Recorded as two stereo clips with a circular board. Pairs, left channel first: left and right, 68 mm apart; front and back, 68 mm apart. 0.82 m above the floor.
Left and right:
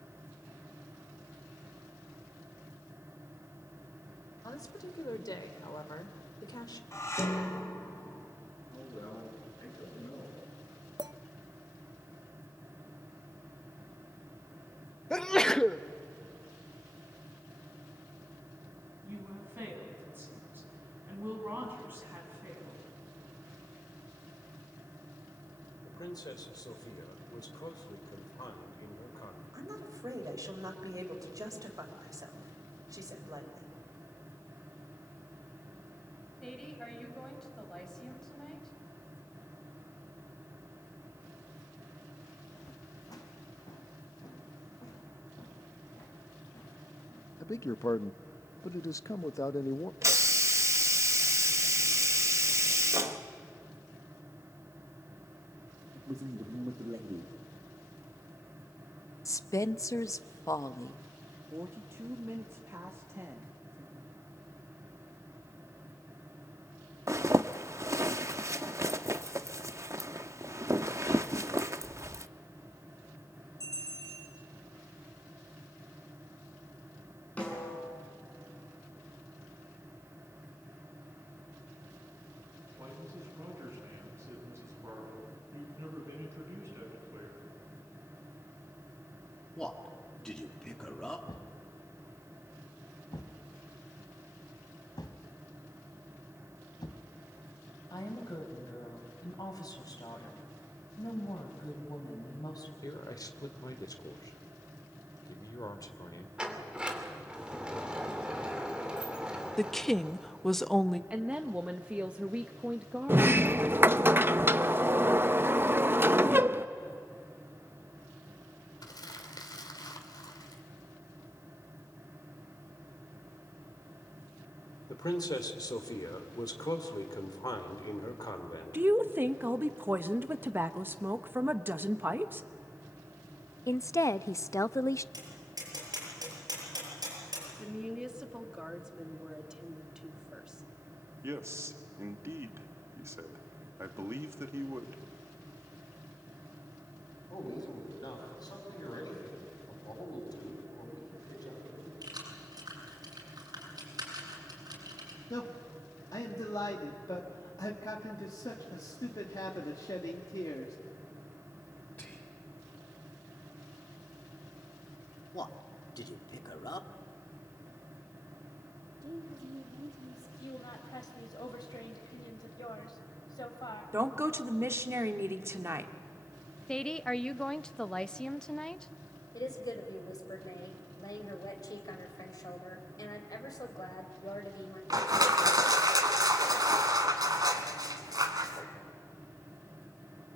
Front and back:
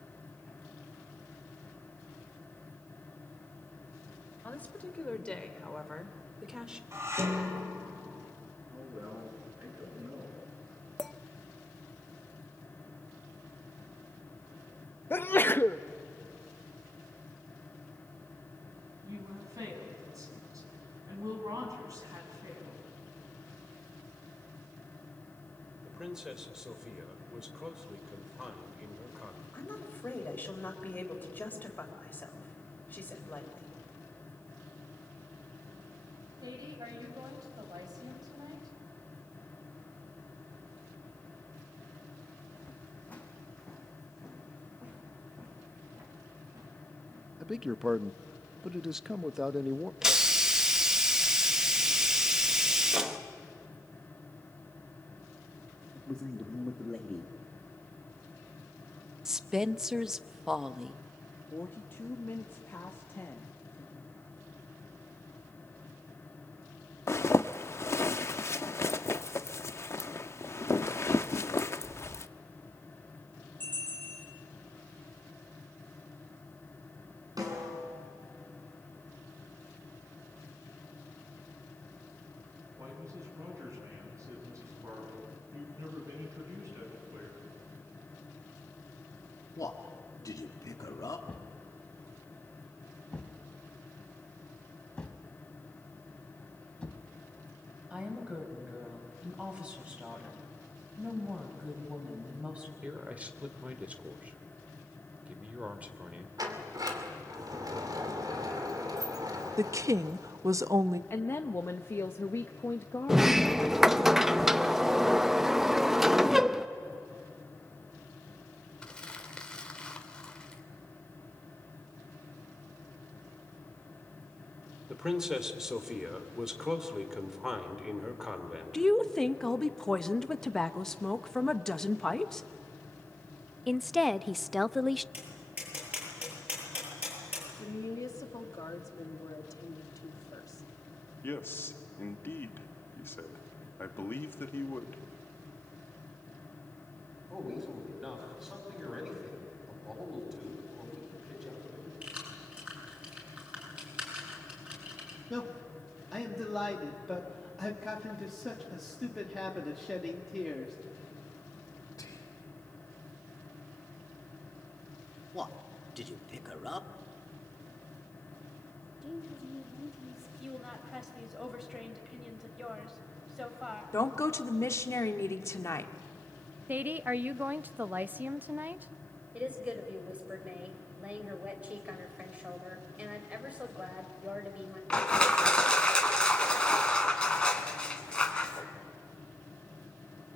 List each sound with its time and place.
4.4 s a woman speaking: 65° left, 2.5 m; by 6.8 s 105° left, 2 m
6.9 s dishes clattering: 135° left, 2.5 m
8.7 s a man speaking: 125° left, 9 m
11.0 s a clink: 85° right, 0.7 m
15.1 s a sneeze: 15° left, 0.6 m
19.0 s a woman speaking: 150° right, 7.5 m
25.8 s a man speaking: 100° left, 3 m
29.5 s a woman speaking: 60° right, 3.5 m
36.4 s a woman speaking: 170° left, 5 m
42.5 s footsteps: 55° left, 3 m; by 47.3 s 140° left, 5.5 m
47.4 s a man speaking: 100° left, 0.5 m
50.0 s a hiss: 100° right, 1.3 m
55.9 s a man speaking: 75° right, 1.7 m
59.2 s a woman speaking: 100° left, 0.7 m
61.5 s a woman speaking: 50° right, 1.3 m
67.1 s a zipper: 45° right, 0.7 m
73.6 s a bell: 65° left, 4 m
77.4 s a snare drum: 160° left, 6.5 m
82.8 s a man speaking: 140° right, 8 m
89.6 s a man speaking: 10° left, 1.9 m
91.3 s a thud: 75° left, 2 m
97.9 s a woman speaking: 110° left, 5.5 m
102.8 s a man speaking: 110° left, 2 m
106.4 s a sliding door: 165° right, 2.5 m
109.6 s a woman speaking: 175° left, 0.7 m
111.1 s a woman speaking: 25° right, 0.8 m
113.1 s a sliding door: 100° right, 0.6 m
118.8 s crumpling: 75° left, 2.5 m
124.9 s a man speaking: 100° left, 2.5 m
128.7 s a woman speaking: 75° right, 1.0 m
133.7 s a woman speaking: 90° left, 0.5 m
135.1 s tapping: 115° right, 9.5 m
137.6 s a woman speaking: 10° right, 1.9 m
141.2 s a man speaking: 50° right, 1.5 m
147.3 s a man speaking: 100° left, 5 m
152.0 s keys jangling: 110° right, 7.5 m
155.3 s a man speaking: 90° left, 1.9 m
162.0 s whispering: 20° left, 3.5 m
165.3 s a man speaking: 95° left, 1.6 m
169.0 s a woman speaking: 100° right, 2 m
170.4 s a woman speaking: 95° left, 3.5 m
173.9 s a woman speaking: 45° right, 1.6 m
176.7 s a woman speaking: 155° left, 0.6 m
179.3 s a woman speaking: 110° left, 3.5 m
184.9 s crushing: 75° right, 2 m